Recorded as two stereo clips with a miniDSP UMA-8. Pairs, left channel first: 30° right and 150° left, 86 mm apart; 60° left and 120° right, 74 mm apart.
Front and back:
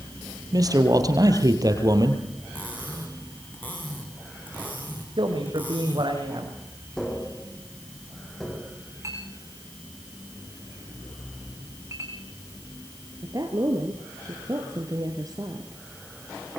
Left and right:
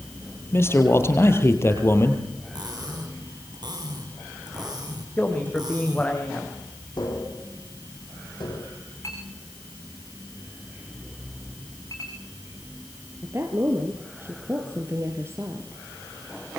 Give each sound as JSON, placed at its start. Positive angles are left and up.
{"t": 0.5, "sound": "a man speaking", "azimuth_deg": 110, "distance_m": 3.5}
{"t": 2.5, "sound": "cutlery clinking", "azimuth_deg": -100, "distance_m": 6.0}
{"t": 5.2, "sound": "a man speaking", "azimuth_deg": 130, "distance_m": 6.0}
{"t": 7.0, "sound": "tapping", "azimuth_deg": 55, "distance_m": 6.0}
{"t": 9.0, "sound": "a clink", "azimuth_deg": 95, "distance_m": 8.0}
{"t": 13.2, "sound": "a woman speaking", "azimuth_deg": -170, "distance_m": 2.5}